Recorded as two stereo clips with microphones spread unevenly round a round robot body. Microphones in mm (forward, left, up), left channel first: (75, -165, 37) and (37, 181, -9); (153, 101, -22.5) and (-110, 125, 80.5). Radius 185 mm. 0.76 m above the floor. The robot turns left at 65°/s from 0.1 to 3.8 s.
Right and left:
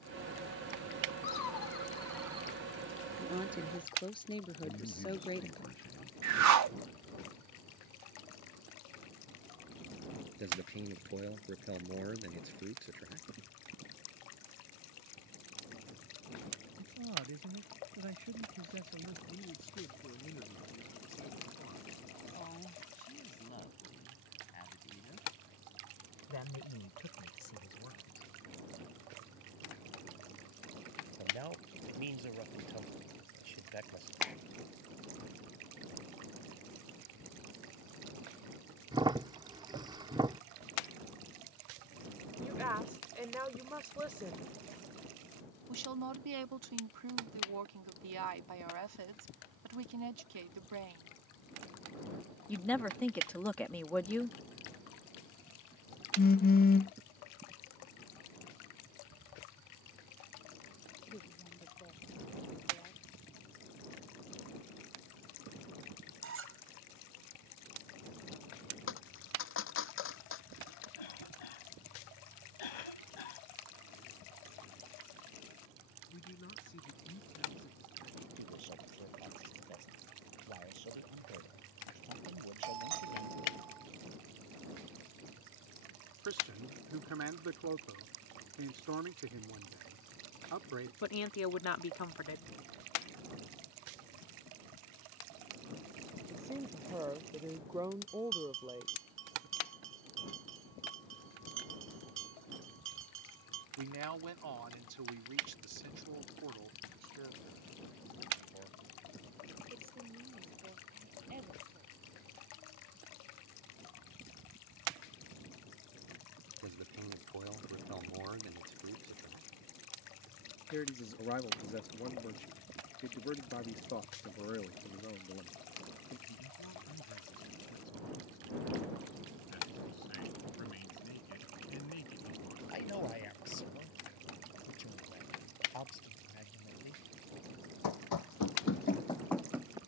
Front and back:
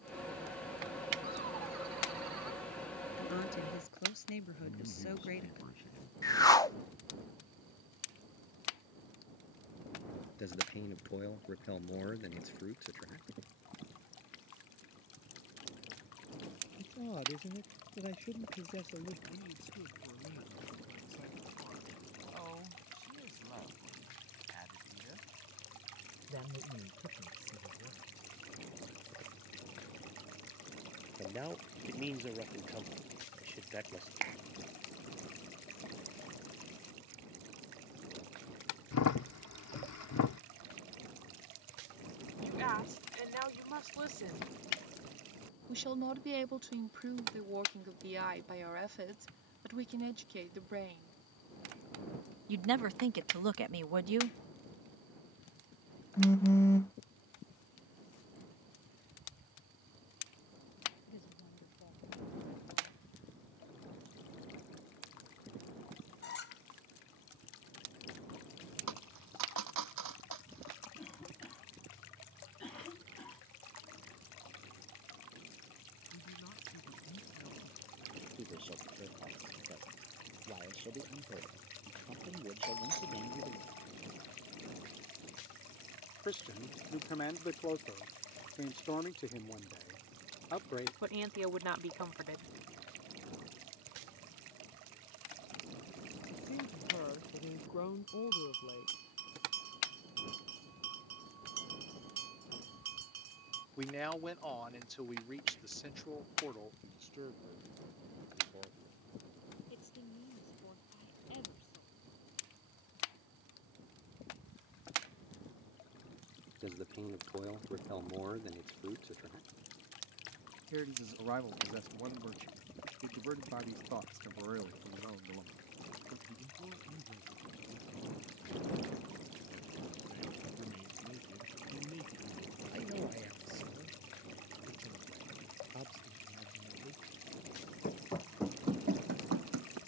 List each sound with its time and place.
1.2 s laughter: 110° right; by 2.6 s 155° left
3.2 s a woman speaking: 35° left; by 5.6 s 10° right
4.6 s a man speaking: 25° right
6.2 s a whoosh: 60° left
10.4 s a man speaking: 35° left
16.8 s a man speaking: 60° left
19.3 s a man speaking: 30° right
22.3 s a woman speaking: 155° right
26.3 s a man speaking: 125° right
31.2 s a man speaking: 90° left
34.2 s a clap: 175° right
38.9 s a crack: 20° left
42.4 s a woman speaking: straight behind
45.7 s a woman speaking: 120° left
52.5 s a woman speaking: 175° right
56.2 s a phone buzzing: 30° right
61.1 s a woman speaking: 10° right
66.2 s a squeak: 40° left
68.9 s a dropped coin: 140° right
71.0 s a cough: 90° right
76.1 s a man speaking: 25° right
78.3 s a man speaking: 105° left
82.6 s a doorbell: 120° left
86.2 s a man speaking: 60° left
91.0 s a woman speaking: 140° right
96.3 s a woman speaking: 15° left
98.1 s a bell: 155° left
103.8 s a man speaking: 75° left
106.8 s a man speaking: 110° left
109.7 s a woman speaking: 30° left
116.6 s a man speaking: 95° left
120.7 s a man speaking: 150° right
126.3 s a man speaking: 115° right
132.7 s a man speaking: 115° right
137.8 s running footsteps: 80° right; by 139.8 s straight behind